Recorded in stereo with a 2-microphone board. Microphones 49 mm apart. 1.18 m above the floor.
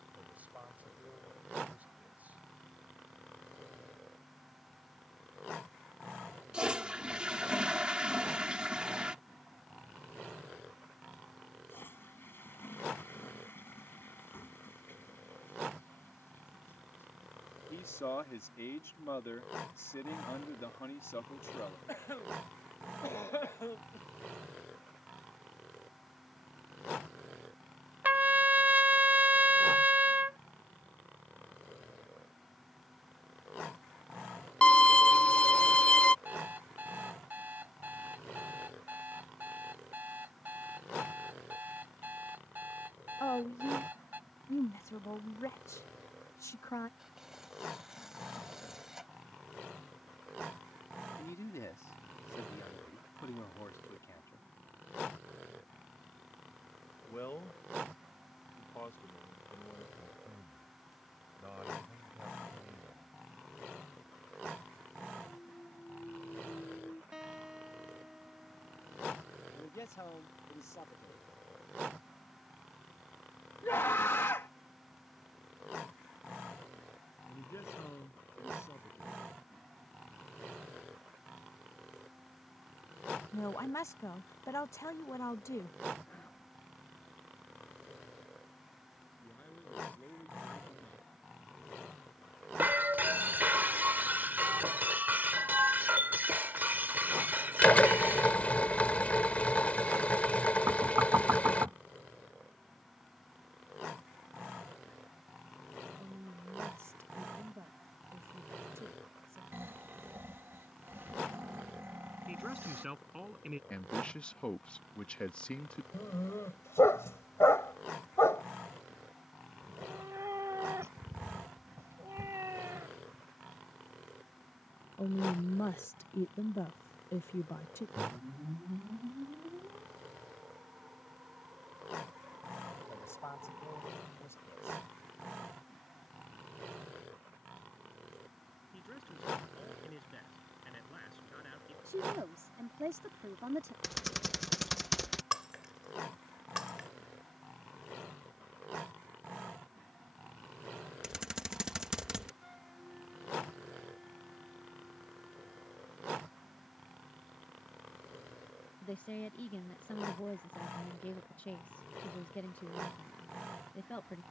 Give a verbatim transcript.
the responsibility towards kids. He saw his aged mother sitting under the honeysuckle trellis. Oh, you, you miserable wretch, she cried. Can you do this? Said the young lady, putting her horse to a canter. Well, he paused a moment, didn't want to continue. Not even Captain Nemo. When he gets home, it is suffocated. When he gets home, it is suffocated. No, I must go, but I'll tell you what I'll do. The island is slowly breaking up. And you must keep them both if you have to. He dressed himself all in his ambitious hopes, which had seemed to only you must eat them both if you buy two. The responsibility was his. He dressed himself all in his best, and at last got out his... She rose and placed the proof on the table. They say at Egan that some of the boys this afternoon gave up the chase because it was getting too long for them. They felt pretty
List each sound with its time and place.
0.1 s a man speaking: 30° right (ahead or behind)
6.5 s a toilet flushing: 20° right (ahead or behind)
11.7 s a toilet flushing: 50° left (ahead or behind)
17.7 s a man speaking: 60° left (ahead or behind)
21.9 s a cough: 60° left (ahead or behind)
28.0 s a trumpet: 35° right (ahead or behind)
34.6 s a violin: 20° left (ahead or behind)
36.2 s an alarm clock: 40° right (ahead or behind)
43.2 s a woman speaking: 85° left
47.0 s tearing paper: 10° right (ahead or behind)
51.2 s a man speaking: 85° left
57.1 s a man speaking: 50° left (ahead or behind)
60.0 s a man speaking: 25° right (ahead or behind)
65.2 s a clunk: 35° left (ahead or behind)
67.1 s a guitar: 10° right (ahead or behind)
69.5 s a man speaking: 85° left
73.6 s a scream: 60° left (ahead or behind)
77.3 s a man speaking: 65° left (ahead or behind)
83.3 s a woman speaking: 80° left
86.0 s whispering: 35° left (ahead or behind)
89.2 s a man speaking: 30° left (ahead or behind)
92.6 s breaking glass: 40° right (ahead or behind)
97.6 s a drill: 30° left (ahead or behind)
100.7 s knocking: 70° right (ahead or behind)
106.0 s a woman speaking: 65° right (ahead or behind)
109.5 s snoring: 50° right (ahead or behind)
112.3 s a man speaking: 10° right (ahead or behind)
113.7 s a man speaking: 25° left (ahead or behind)
115.9 s a dog barking: 65° left (ahead or behind)
119.6 s a cat meowing: 75° right (ahead or behind)
125.0 s a woman speaking: 55° left (ahead or behind)
128.0 s a whoosh: 35° right (ahead or behind)
132.9 s a man speaking: 60° left (ahead or behind)
138.7 s a man speaking: 10° left (ahead or behind)
141.8 s a woman speaking: 80° right
143.8 s typing on a keyboard: centre (ahead or behind)
145.3 s breaking glass: 15° right (ahead or behind)
151.0 s typing on a keyboard: 15° right (ahead or behind)
152.4 s a flute: 5° right (ahead or behind)
158.8 s a woman speaking: 30° left (ahead or behind)